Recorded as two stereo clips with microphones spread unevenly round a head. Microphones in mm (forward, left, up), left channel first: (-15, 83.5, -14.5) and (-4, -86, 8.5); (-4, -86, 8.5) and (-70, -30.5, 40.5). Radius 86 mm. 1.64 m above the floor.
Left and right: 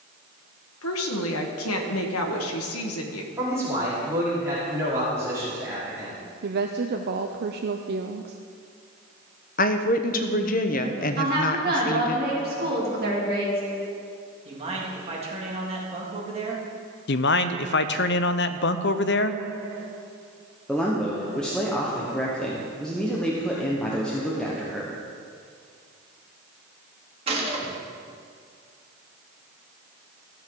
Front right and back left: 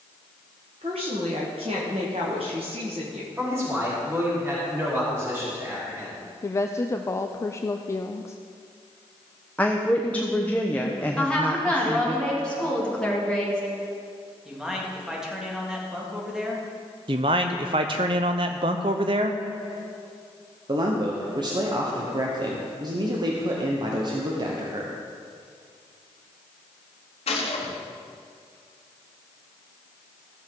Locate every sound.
0.8 s a woman speaking: 85° left, 1.2 m
3.4 s a man speaking: 160° right, 4 m
6.4 s a woman speaking: 105° right, 0.5 m
9.6 s a woman speaking: 50° left, 0.8 m
11.2 s a woman speaking: 120° right, 3 m
14.4 s a man speaking: 140° right, 2.5 m
17.1 s a man speaking: 120° left, 0.5 m
20.7 s a man speaking: straight behind, 1.2 m
27.3 s a gunshot: 40° right, 1.6 m